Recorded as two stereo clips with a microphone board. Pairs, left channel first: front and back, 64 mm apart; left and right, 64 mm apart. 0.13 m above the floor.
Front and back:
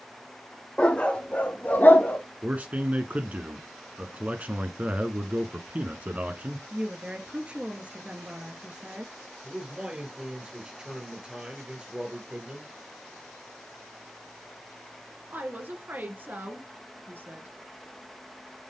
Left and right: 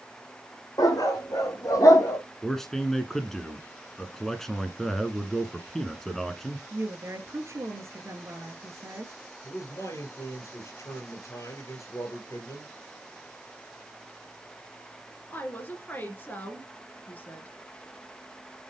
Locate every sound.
0.8 s a dog barking: 70° left, 2.5 m; by 2.2 s 55° left, 1.9 m
2.4 s a man speaking: 165° left, 1.1 m
6.7 s a woman speaking: 115° right, 1.7 m
9.4 s a man speaking: 110° left, 2.5 m
15.3 s a woman speaking: 135° left, 2 m